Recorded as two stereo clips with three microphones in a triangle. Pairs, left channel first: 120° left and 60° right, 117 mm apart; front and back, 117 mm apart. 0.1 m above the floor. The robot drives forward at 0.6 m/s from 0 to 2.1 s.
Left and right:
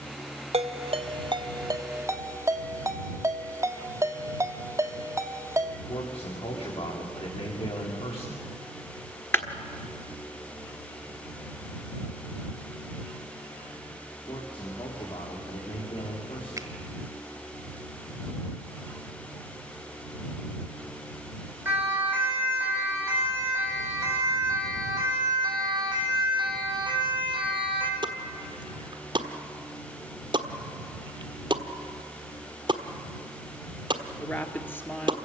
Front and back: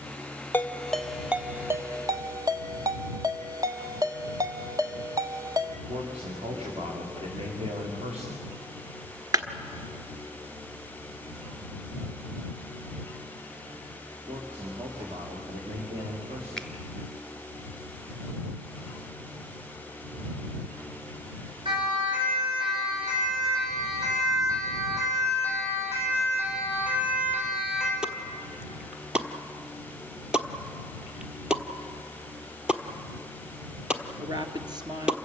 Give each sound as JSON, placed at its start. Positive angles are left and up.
{"t": 0.5, "sound": "a ringtone", "azimuth_deg": -70, "distance_m": 1.1}
{"t": 5.9, "sound": "a man speaking", "azimuth_deg": 155, "distance_m": 8.0}
{"t": 9.3, "sound": "a clap", "azimuth_deg": 170, "distance_m": 1.4}
{"t": 14.3, "sound": "a man speaking", "azimuth_deg": 155, "distance_m": 5.0}
{"t": 16.6, "sound": "a finger snap", "azimuth_deg": -80, "distance_m": 1.5}
{"t": 21.6, "sound": "a siren", "azimuth_deg": -135, "distance_m": 7.0}
{"t": 28.0, "sound": "a pop", "azimuth_deg": -100, "distance_m": 1.2}
{"t": 34.2, "sound": "a woman speaking", "azimuth_deg": 180, "distance_m": 1.6}